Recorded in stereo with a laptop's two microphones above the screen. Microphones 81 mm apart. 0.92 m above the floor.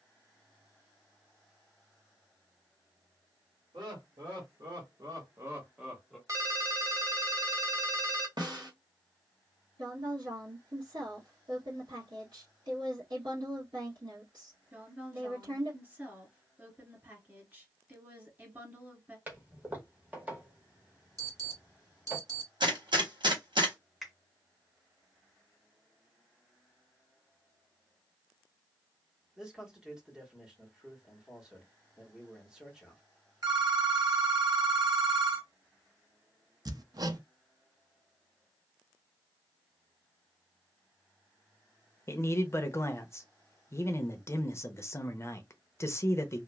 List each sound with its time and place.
3.7 s laughter: 60° right (ahead or behind), 1.7 m; by 6.2 s 10° left (ahead or behind), 0.9 m
6.3 s a ringtone: 40° right (ahead or behind), 0.8 m
8.4 s a snare drum: 60° right (ahead or behind), 1.1 m
9.8 s a woman speaking: 65° right (ahead or behind), 1.5 m
14.7 s a woman speaking: 25° right (ahead or behind), 1.9 m
19.3 s a toilet flushing: 20° right (ahead or behind), 0.8 m
21.2 s an alarm: 45° right (ahead or behind), 1.5 m
22.6 s a gunshot: 75° right (ahead or behind), 1.0 m
24.0 s a finger snap: centre (ahead or behind), 1.0 m
29.4 s a man speaking: 10° right (ahead or behind), 1.0 m
33.4 s a phone ringing: 50° right (ahead or behind), 1.0 m
36.6 s hammering: 50° right (ahead or behind), 0.5 m
42.1 s a man speaking: 35° left (ahead or behind), 0.6 m